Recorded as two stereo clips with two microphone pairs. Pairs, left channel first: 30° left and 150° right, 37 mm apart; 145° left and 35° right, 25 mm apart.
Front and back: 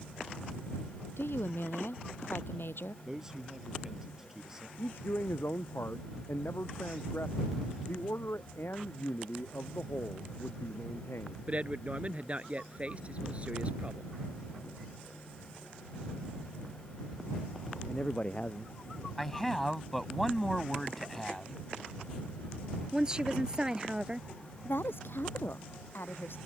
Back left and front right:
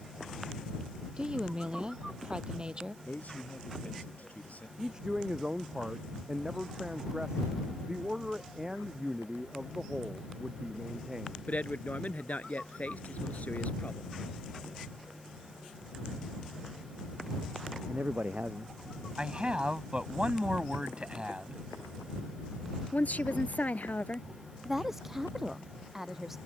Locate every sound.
1.2 s a woman speaking: 20° left
3.0 s a man speaking: 130° left
4.8 s a man speaking: 30° left
11.5 s a man speaking: 155° left
17.9 s a man speaking: 35° right
19.2 s a man speaking: 55° right
22.9 s a woman speaking: 140° left
24.6 s a woman speaking: 45° left